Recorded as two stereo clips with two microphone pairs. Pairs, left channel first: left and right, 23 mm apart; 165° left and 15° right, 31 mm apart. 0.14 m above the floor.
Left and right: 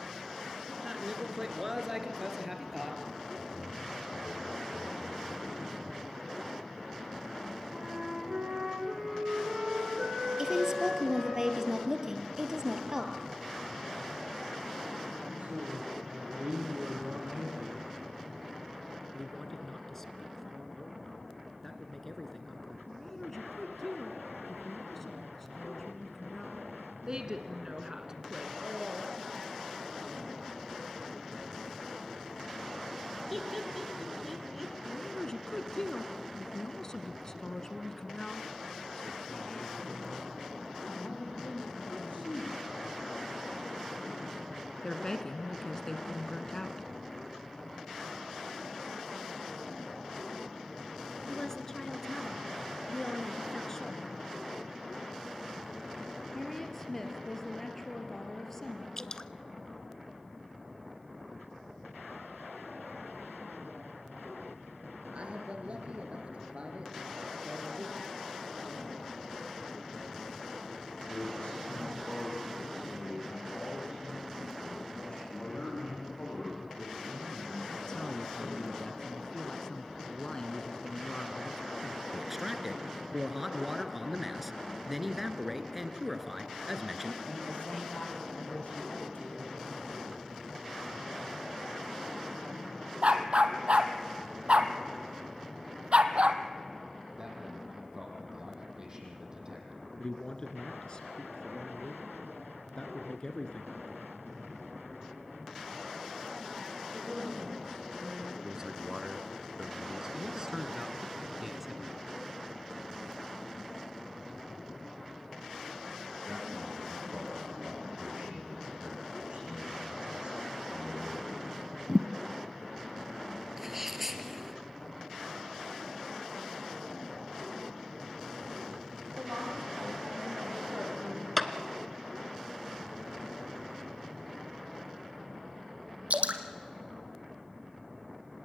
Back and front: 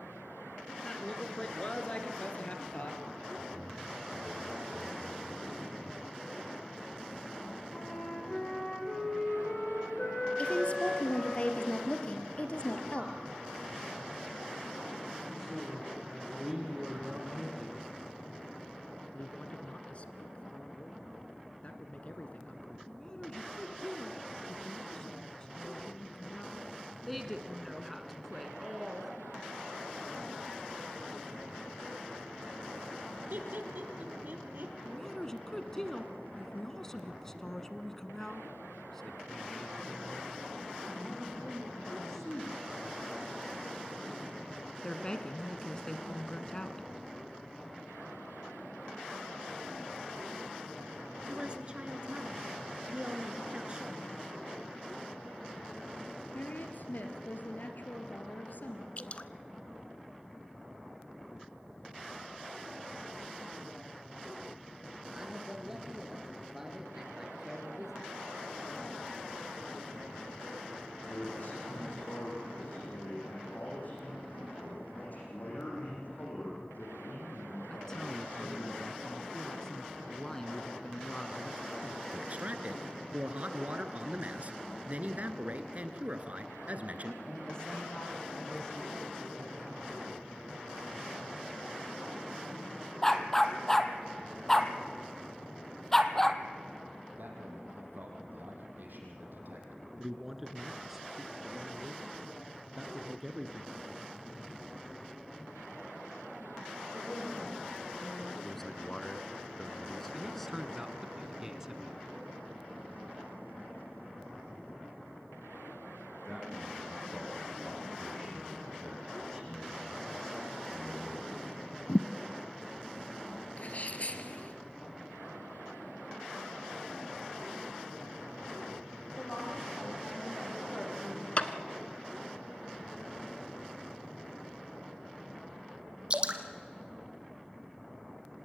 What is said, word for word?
Technical quick was, I confess, I haven't thought. If it is spoken when the baby is not looking, it does not help. So, we were wrong anyway. We wanted not to speak from our word. That would make everything awkward. They didn't know how to play ball. There's a good deal. You can also get the stars when you come out. They're begging because they've been burnt out. It was a child's mother. We all fell short. Harriet Smith was the natural daughter of someone. I have been lucky enough to find it. Extract it, pour hot water on the mass, then evaporate and purify, as mentioned. We wanted not to speak the wrong word. That would make everything. It was like water. It turns out that the gates have been.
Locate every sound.
0.8 s a man speaking: 145° right, 2 m; by 3.0 s 165° right, 3 m
3.4 s a man speaking: 35° left, 8.5 m
7.7 s a flute: 145° right, 9 m
10.4 s a woman speaking: 150° right, 3 m
15.4 s a man speaking: 105° right, 3.5 m
19.1 s a man speaking: 165° left, 1.7 m
22.9 s a man speaking: 160° left, 1.6 m
27.1 s a woman speaking: 110° right, 1.8 m
33.3 s laughter: straight ahead, 3 m
34.9 s a man speaking: 105° left, 1.4 m
40.9 s a man speaking: 80° left, 9.5 m
44.8 s a woman speaking: 125° left, 1.3 m
51.3 s a woman speaking: 25° left, 2 m
56.3 s a woman speaking: 165° left, 3 m
59.0 s dripping: 140° left, 0.6 m
65.1 s a man speaking: 95° right, 3 m
71.1 s a man speaking: 130° left, 7.5 m
77.7 s a man speaking: 115° left, 1.2 m
82.1 s a man speaking: 10° right, 1.8 m
87.2 s a man speaking: 100° left, 9 m
93.0 s a dog barking: 120° right, 1.2 m
97.2 s a man speaking: 30° right, 6.5 m
100.0 s a man speaking: 60° left, 1.5 m
106.9 s a woman speaking: 160° right, 9 m
108.4 s a man speaking: 125° right, 1.5 m
110.1 s a man speaking: 45° right, 1.2 m
116.2 s a man speaking: 130° right, 10 m
121.9 s a thud: 160° left, 1.0 m
123.6 s a sneeze: 165° right, 2.5 m
129.2 s a woman speaking: 130° right, 9 m
131.4 s a clap: 175° left, 1.1 m
136.1 s dripping: 75° right, 1.6 m